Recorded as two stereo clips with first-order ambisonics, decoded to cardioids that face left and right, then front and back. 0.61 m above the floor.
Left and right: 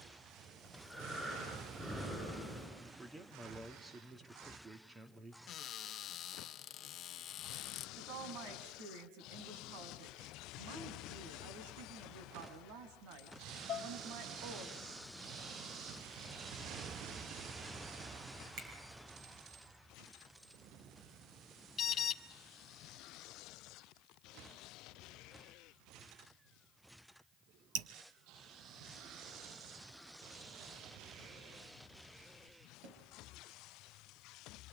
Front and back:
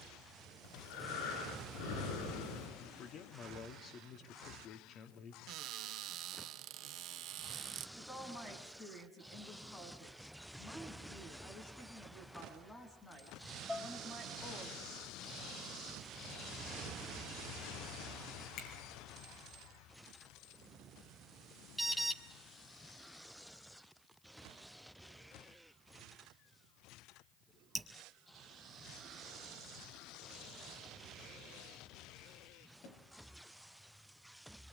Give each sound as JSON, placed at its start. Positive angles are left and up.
{"t": 0.6, "sound": "breathing", "azimuth_deg": -15, "distance_m": 9.0}
{"t": 2.8, "sound": "a man speaking", "azimuth_deg": -20, "distance_m": 1.4}
{"t": 5.5, "sound": "a cupboard door", "azimuth_deg": 145, "distance_m": 0.9}
{"t": 8.0, "sound": "a woman speaking", "azimuth_deg": -80, "distance_m": 4.5}
{"t": 13.7, "sound": "dishes clattering", "azimuth_deg": 80, "distance_m": 0.6}
{"t": 18.6, "sound": "a finger snap", "azimuth_deg": -45, "distance_m": 8.0}
{"t": 21.8, "sound": "an alarm", "azimuth_deg": 90, "distance_m": 1.1}
{"t": 27.8, "sound": "dripping", "azimuth_deg": -90, "distance_m": 1.1}
{"t": 32.8, "sound": "a thud", "azimuth_deg": -45, "distance_m": 5.5}